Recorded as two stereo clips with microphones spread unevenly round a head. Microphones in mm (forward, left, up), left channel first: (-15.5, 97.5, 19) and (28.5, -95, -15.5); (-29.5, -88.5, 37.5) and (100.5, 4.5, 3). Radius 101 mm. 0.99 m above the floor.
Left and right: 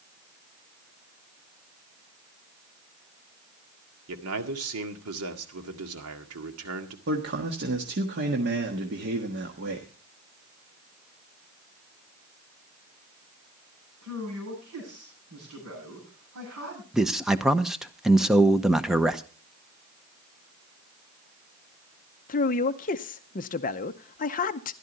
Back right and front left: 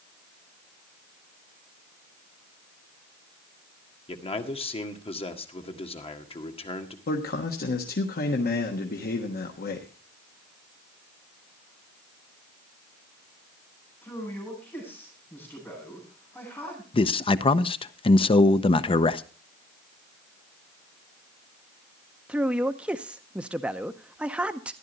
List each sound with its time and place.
4.1 s a man speaking: 90° right, 1.8 m
7.1 s a man speaking: 115° right, 1.4 m
14.0 s a man speaking: 65° right, 9.5 m
16.9 s a man speaking: 130° right, 0.6 m
22.3 s a man speaking: 90° left, 0.5 m